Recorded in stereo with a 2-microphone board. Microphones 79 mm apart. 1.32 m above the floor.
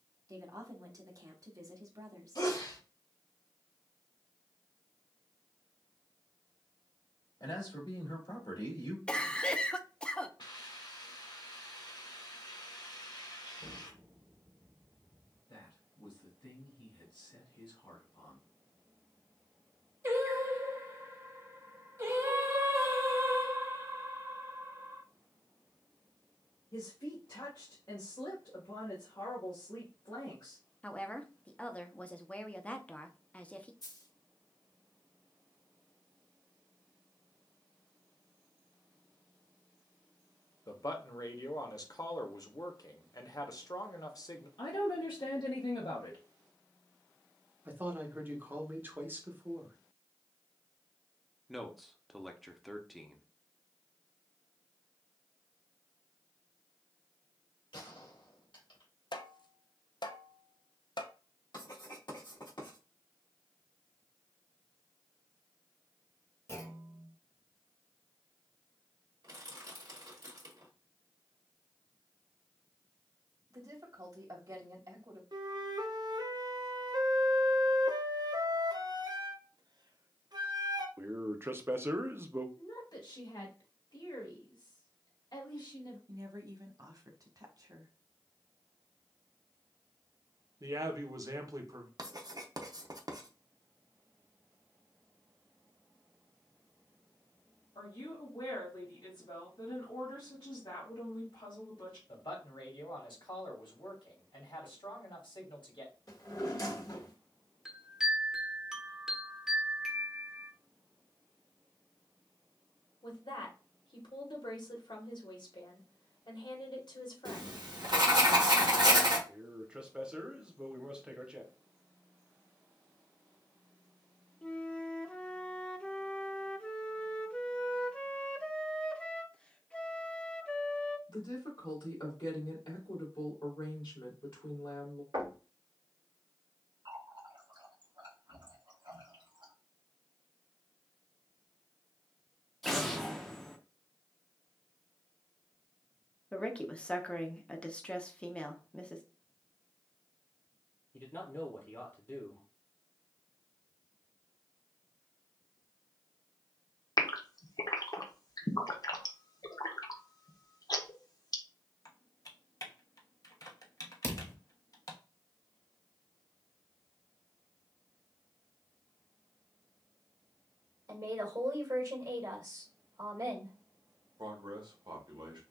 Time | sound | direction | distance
0.3 | a woman speaking | 50° right (ahead or behind) | 1.1 m
2.4 | a sneeze | 55° left (ahead or behind) | 2.5 m
7.4 | a man speaking | 60° left (ahead or behind) | 2.5 m
9.1 | a cough | 10° left (ahead or behind) | 0.5 m
10.4 | a hiss | 70° left (ahead or behind) | 2 m
13.6 | an explosion | 30° right (ahead or behind) | 0.8 m
15.5 | a man speaking | 90° left | 2.5 m
20.0 | singing | 40° right (ahead or behind) | 1.7 m
26.7 | a woman speaking | 70° left (ahead or behind) | 1.4 m
30.8 | a woman speaking | 15° left (ahead or behind) | 0.6 m
33.8 | a dropped coin | 55° left (ahead or behind) | 1.1 m
40.7 | a man speaking | 50° left (ahead or behind) | 0.8 m
44.6 | a woman speaking | 85° left | 0.9 m
47.6 | a man speaking | 25° right (ahead or behind) | 1.0 m
51.5 | a man speaking | centre (ahead or behind) | 0.7 m
57.7 | a gunshot | 80° left | 2 m
59.1 | tapping | 70° left (ahead or behind) | 0.5 m
61.5 | writing | 70° left (ahead or behind) | 2.5 m
66.5 | a clunk | 40° left (ahead or behind) | 2.0 m
69.2 | crushing | 55° right (ahead or behind) | 1.9 m
73.5 | a woman speaking | 50° right (ahead or behind) | 2 m
75.3 | a flute | 60° right (ahead or behind) | 0.6 m
81.0 | a man speaking | 30° right (ahead or behind) | 0.6 m
82.6 | a woman speaking | 65° left (ahead or behind) | 2 m
86.1 | a woman speaking | 50° right (ahead or behind) | 1.1 m
90.6 | a man speaking | 50° right (ahead or behind) | 0.8 m
92.0 | writing | 55° right (ahead or behind) | 0.6 m
97.8 | a woman speaking | 85° left | 2.5 m
102.1 | a man speaking | 80° left | 2.5 m
106.1 | a drawer | 55° left (ahead or behind) | 1.4 m
107.7 | a chime | 5° right (ahead or behind) | 1.1 m
113.0 | a woman speaking | 75° left (ahead or behind) | 1.3 m
117.2 | writing | 65° right (ahead or behind) | 1.1 m
119.3 | a man speaking | 10° right (ahead or behind) | 1.2 m
124.4 | a flute | 10° left (ahead or behind) | 0.5 m
131.1 | a woman speaking | 70° left (ahead or behind) | 3 m
135.1 | knocking | 80° right | 1.7 m
136.8 | a running tap | 75° right (ahead or behind) | 1.6 m
142.6 | an explosion | 5° left (ahead or behind) | 0.7 m
146.3 | a woman speaking | 15° left (ahead or behind) | 0.7 m
150.9 | a man speaking | 25° left (ahead or behind) | 0.9 m
157.0 | a gasp | 55° left (ahead or behind) | 0.7 m
161.8 | typing on a keyboard | 50° left (ahead or behind) | 1.0 m
164.0 | a thud | 35° left (ahead or behind) | 1.2 m
170.9 | a woman speaking | 55° right (ahead or behind) | 2 m
174.2 | a man speaking | 70° right (ahead or behind) | 1.3 m